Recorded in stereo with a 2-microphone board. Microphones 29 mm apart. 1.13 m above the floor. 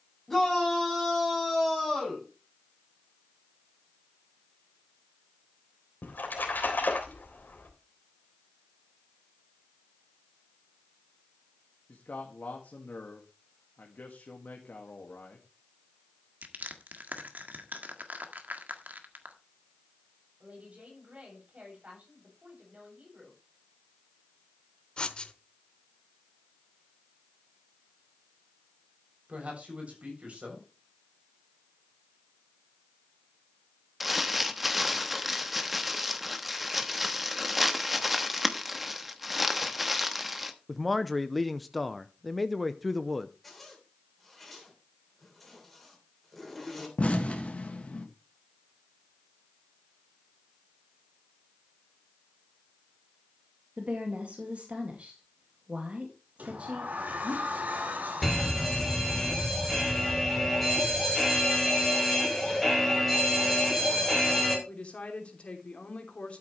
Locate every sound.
0.3 s a shout: 5° left (ahead or behind), 7 m; by 2.2 s 10° right (ahead or behind), 8 m
6.0 s a splash: 85° left, 3.5 m
11.9 s a man speaking: 70° left (ahead or behind), 1.9 m
16.4 s crushing: 65° right (ahead or behind), 1.6 m
20.4 s a woman speaking: 50° right (ahead or behind), 8 m
25.0 s writing: 35° left (ahead or behind), 1.0 m
29.3 s a man speaking: 45° right (ahead or behind), 7 m
34.0 s crumpling: 5° right (ahead or behind), 1.1 m
40.7 s a man speaking: centre (ahead or behind), 0.6 m
43.4 s a zipper: 5° left (ahead or behind), 3.5 m
47.0 s an explosion: 45° left (ahead or behind), 1.8 m
53.8 s a woman speaking: 45° right (ahead or behind), 2 m
56.4 s a sliding door: 65° right (ahead or behind), 2.5 m
58.2 s a fire alarm: centre (ahead or behind), 7 m
64.7 s a woman speaking: 45° left (ahead or behind), 3 m